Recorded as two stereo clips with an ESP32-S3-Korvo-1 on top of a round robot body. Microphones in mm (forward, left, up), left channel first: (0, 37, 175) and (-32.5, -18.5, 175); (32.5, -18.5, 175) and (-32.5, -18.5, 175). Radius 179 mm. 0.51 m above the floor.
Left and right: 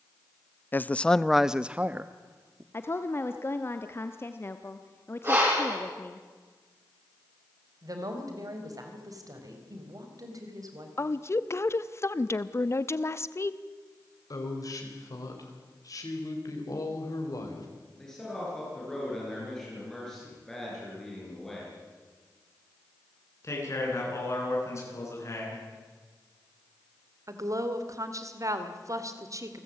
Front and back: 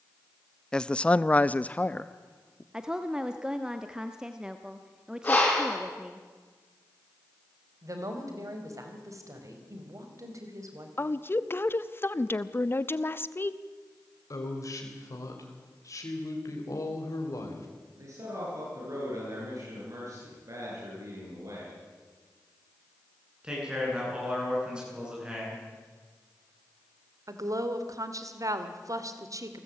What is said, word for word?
As the sun rises higher. I told him I was going on to Constantinople and would take Pia with me. The moment Mary was out of the study, he walked into his wife. Oh, you go to thunder, Bruno Gillespie. Oh, she thought she would be all her life. They set off up the road on their mission of mercy, Badger leading the way. Take care to have all our orphan schools at hand. A glow of conscious valor flushed the cheek of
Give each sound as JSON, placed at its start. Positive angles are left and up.
{"t": 0.7, "sound": "a man speaking", "azimuth_deg": 70, "distance_m": 0.7}
{"t": 2.7, "sound": "a woman speaking", "azimuth_deg": 105, "distance_m": 1.4}
{"t": 5.2, "sound": "breathing", "azimuth_deg": -65, "distance_m": 8.5}
{"t": 7.8, "sound": "a woman speaking", "azimuth_deg": -145, "distance_m": 4.5}
{"t": 11.0, "sound": "a woman speaking", "azimuth_deg": 40, "distance_m": 1.1}
{"t": 14.3, "sound": "a woman speaking", "azimuth_deg": 35, "distance_m": 4.0}
{"t": 18.0, "sound": "a man speaking", "azimuth_deg": 145, "distance_m": 9.0}
{"t": 23.4, "sound": "a man speaking", "azimuth_deg": 105, "distance_m": 8.5}
{"t": 27.3, "sound": "a woman speaking", "azimuth_deg": -150, "distance_m": 2.0}